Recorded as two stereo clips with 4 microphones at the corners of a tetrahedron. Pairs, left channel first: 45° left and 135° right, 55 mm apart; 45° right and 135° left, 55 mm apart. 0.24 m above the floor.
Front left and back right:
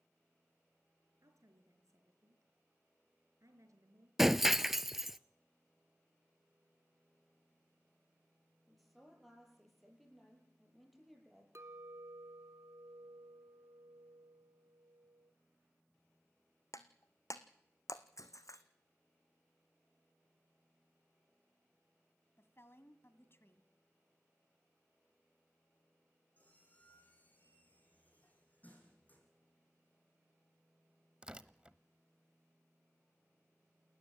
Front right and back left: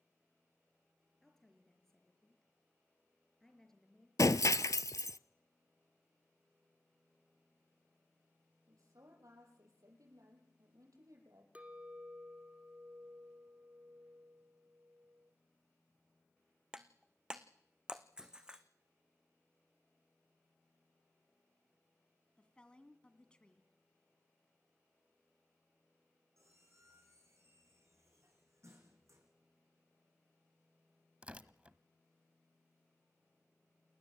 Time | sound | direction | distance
1.2 | a woman speaking | 130° right | 5 m
4.2 | breaking glass | 50° right | 0.6 m
8.7 | a woman speaking | 135° left | 7.5 m
11.6 | a clink | 160° right | 1.5 m
16.7 | breaking glass | 60° left | 1.5 m
22.4 | a woman speaking | 20° left | 1.9 m
26.4 | a squeak | 105° left | 6 m
31.2 | tearing paper | 170° left | 0.8 m